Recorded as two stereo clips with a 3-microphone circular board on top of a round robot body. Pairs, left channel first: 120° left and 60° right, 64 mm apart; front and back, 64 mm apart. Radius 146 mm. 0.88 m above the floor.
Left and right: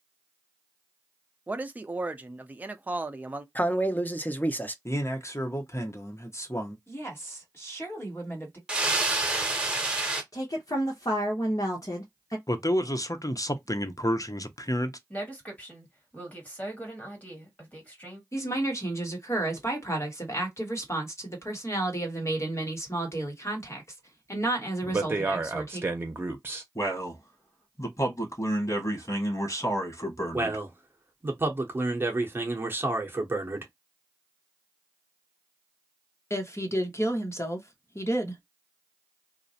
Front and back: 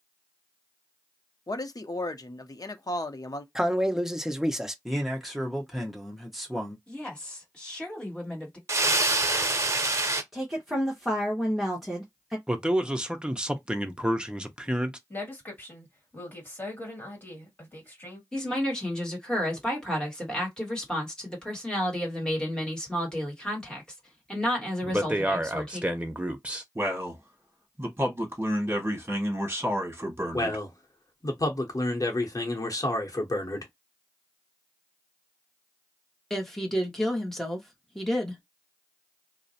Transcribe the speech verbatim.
What is the origin of the inequality among... Conway loses his recess. The inexorable pendulum had swung. Yes, surely women of... Take it from the fire when melted. But there was a certain something in Pershing's appearance. No description will give so good an idea of the extreme. These minor changes occur as byproducts of active response to the personality of the maid in many small daily contexts, and not as a result of... But they are outstanding groups. Well, the public learned everything and we're sorry for Bernard. Well, the public learned everything and we're sorry for Bernard. If he did kill himself, he did.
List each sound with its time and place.
1.5 s a man speaking: 5° left, 0.6 m
3.5 s a man speaking: 105° left, 0.7 m
4.8 s a man speaking: 90° left, 0.8 m
6.9 s a woman speaking: 70° left, 1.6 m
8.7 s a splash: 135° right, 0.6 m
10.3 s a woman speaking: 95° left, 0.9 m
12.5 s a man speaking: 105° left, 0.6 m
15.1 s a woman speaking: 55° left, 1.8 m
18.3 s a woman speaking: 75° left, 1.4 m
24.8 s a man speaking: 110° right, 0.5 m
26.8 s a man speaking: 130° left, 1.1 m
30.3 s a man speaking: 10° right, 0.9 m
36.3 s a woman speaking: 85° left, 1.0 m